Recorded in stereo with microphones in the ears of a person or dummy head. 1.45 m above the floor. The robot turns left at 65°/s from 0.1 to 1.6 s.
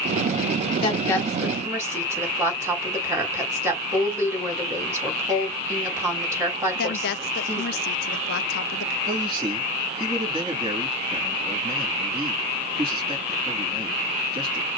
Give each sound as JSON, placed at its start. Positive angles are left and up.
{"t": 0.8, "sound": "a woman speaking", "azimuth_deg": 40, "distance_m": 3.0}
{"t": 6.8, "sound": "a woman speaking", "side_deg": 60, "distance_m": 0.7}
{"t": 9.1, "sound": "a man speaking", "side_deg": -25, "distance_m": 2.5}